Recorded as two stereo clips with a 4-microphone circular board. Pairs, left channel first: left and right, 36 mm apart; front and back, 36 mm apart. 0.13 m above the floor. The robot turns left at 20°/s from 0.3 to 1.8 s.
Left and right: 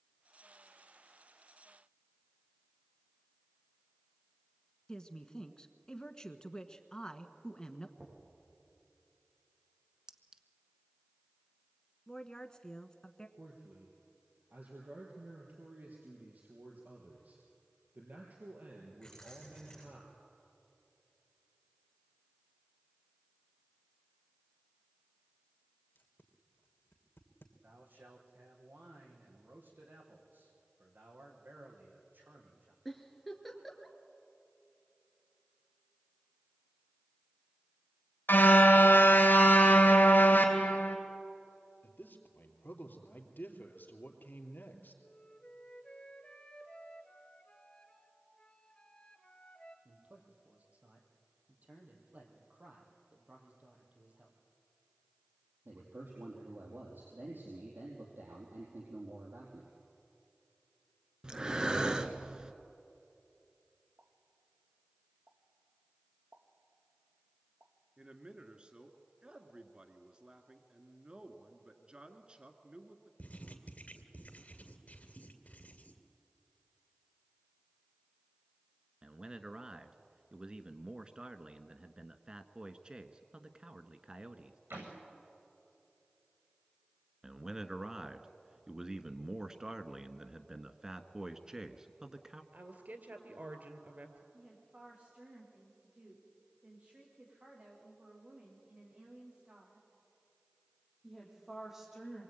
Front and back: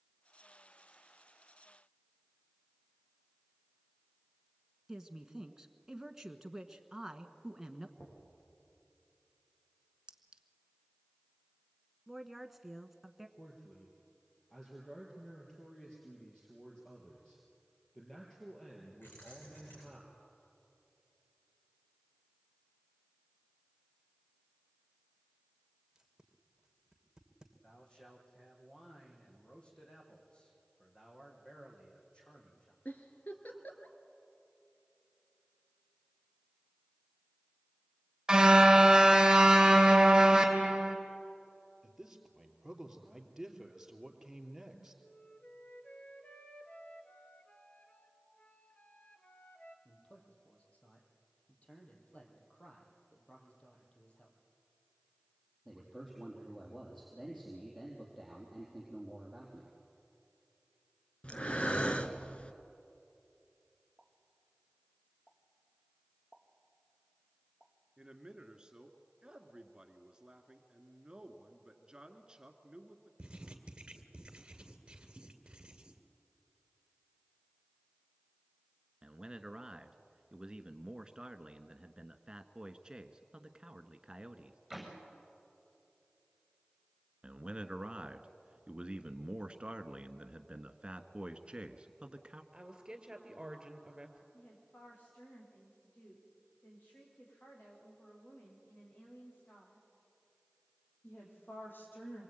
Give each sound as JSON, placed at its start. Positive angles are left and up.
{"t": 4.9, "sound": "a woman speaking", "azimuth_deg": 120, "distance_m": 1.3}
{"t": 8.0, "sound": "knocking", "azimuth_deg": -20, "distance_m": 8.0}
{"t": 10.1, "sound": "a clink", "azimuth_deg": -140, "distance_m": 1.2}
{"t": 12.1, "sound": "a woman speaking", "azimuth_deg": 105, "distance_m": 1.1}
{"t": 13.4, "sound": "a man speaking", "azimuth_deg": -70, "distance_m": 3.5}
{"t": 19.0, "sound": "keys jangling", "azimuth_deg": 20, "distance_m": 8.5}
{"t": 25.9, "sound": "tape being pulled", "azimuth_deg": 105, "distance_m": 3.0}
{"t": 27.6, "sound": "a man speaking", "azimuth_deg": -65, "distance_m": 5.5}
{"t": 32.9, "sound": "a giggle", "azimuth_deg": 5, "distance_m": 2.5}
{"t": 38.3, "sound": "a car horn", "azimuth_deg": 105, "distance_m": 3.0}
{"t": 41.8, "sound": "a man speaking", "azimuth_deg": 100, "distance_m": 3.0}
{"t": 45.0, "sound": "a flute", "azimuth_deg": 40, "distance_m": 2.5}
{"t": 49.9, "sound": "a man speaking", "azimuth_deg": -50, "distance_m": 4.5}
{"t": 55.6, "sound": "a man speaking", "azimuth_deg": -85, "distance_m": 4.5}
{"t": 61.2, "sound": "breathing", "azimuth_deg": -35, "distance_m": 1.3}
{"t": 64.0, "sound": "a pop", "azimuth_deg": -85, "distance_m": 3.0}
{"t": 68.0, "sound": "a man speaking", "azimuth_deg": -130, "distance_m": 1.8}
{"t": 73.2, "sound": "writing", "azimuth_deg": 120, "distance_m": 2.5}
{"t": 79.0, "sound": "a man speaking", "azimuth_deg": -135, "distance_m": 1.3}
{"t": 84.7, "sound": "a door slam", "azimuth_deg": -90, "distance_m": 8.5}
{"t": 87.2, "sound": "a man speaking", "azimuth_deg": -150, "distance_m": 1.3}
{"t": 92.5, "sound": "a woman speaking", "azimuth_deg": -115, "distance_m": 2.5}
{"t": 94.3, "sound": "a woman speaking", "azimuth_deg": -35, "distance_m": 9.0}
{"t": 101.0, "sound": "a woman speaking", "azimuth_deg": -10, "distance_m": 7.0}